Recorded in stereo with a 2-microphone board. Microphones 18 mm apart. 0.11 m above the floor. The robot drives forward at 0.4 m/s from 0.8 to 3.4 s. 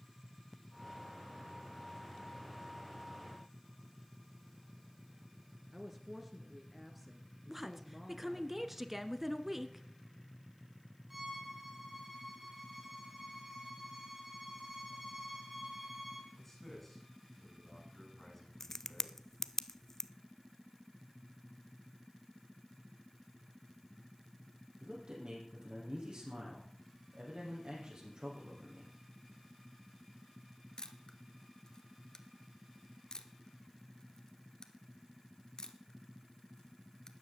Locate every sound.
5.7 s a woman speaking: 10° right (ahead or behind), 1.7 m
7.5 s a woman speaking: 15° right (ahead or behind), 1.2 m
11.1 s a violin: 15° right (ahead or behind), 3.5 m
16.3 s a man speaking: 5° left (ahead or behind), 9 m
18.6 s a crack: 20° left (ahead or behind), 0.6 m
24.8 s a man speaking: 55° right (ahead or behind), 5 m
30.8 s a camera shutter: 40° left (ahead or behind), 1.4 m